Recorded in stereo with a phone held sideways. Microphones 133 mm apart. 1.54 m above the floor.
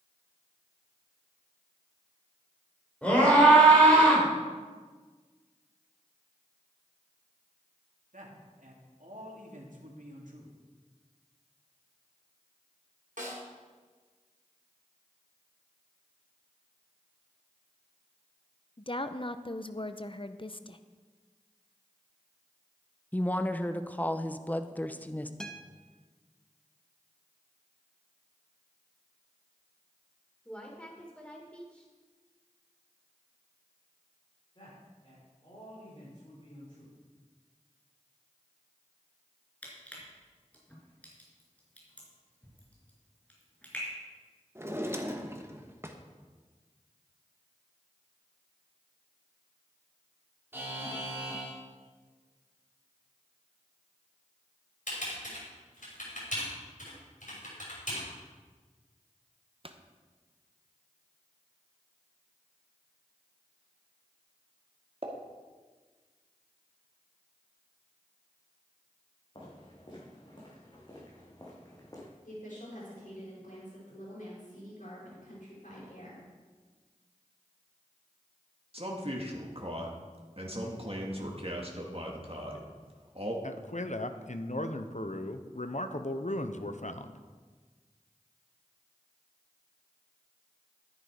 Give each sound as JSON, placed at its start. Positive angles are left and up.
{"t": 3.0, "sound": "a scream", "side_deg": 10, "distance_m": 5.5}
{"t": 8.1, "sound": "a man speaking", "side_deg": -80, "distance_m": 2.5}
{"t": 13.2, "sound": "a snare drum", "side_deg": -80, "distance_m": 3.5}
{"t": 18.8, "sound": "a woman speaking", "side_deg": 40, "distance_m": 0.6}
{"t": 23.1, "sound": "a woman speaking", "side_deg": 15, "distance_m": 0.7}
{"t": 25.4, "sound": "a guitar", "side_deg": 5, "distance_m": 0.9}
{"t": 30.4, "sound": "a woman speaking", "side_deg": 10, "distance_m": 2.0}
{"t": 34.5, "sound": "a man speaking", "side_deg": 40, "distance_m": 5.0}
{"t": 39.6, "sound": "crushing", "side_deg": 10, "distance_m": 4.0}
{"t": 44.5, "sound": "a drawer", "side_deg": -20, "distance_m": 1.1}
{"t": 50.5, "sound": "a buzzer", "side_deg": -15, "distance_m": 3.5}
{"t": 54.9, "sound": "typing on a keyboard", "side_deg": 85, "distance_m": 5.5}
{"t": 59.6, "sound": "a pop", "side_deg": -45, "distance_m": 0.8}
{"t": 65.0, "sound": "a pop", "side_deg": -50, "distance_m": 1.7}
{"t": 69.3, "sound": "footsteps", "side_deg": 40, "distance_m": 5.5}
{"t": 72.2, "sound": "a woman speaking", "side_deg": 85, "distance_m": 5.5}
{"t": 78.7, "sound": "a man speaking", "side_deg": -45, "distance_m": 1.8}
{"t": 83.4, "sound": "a man speaking", "side_deg": 65, "distance_m": 0.8}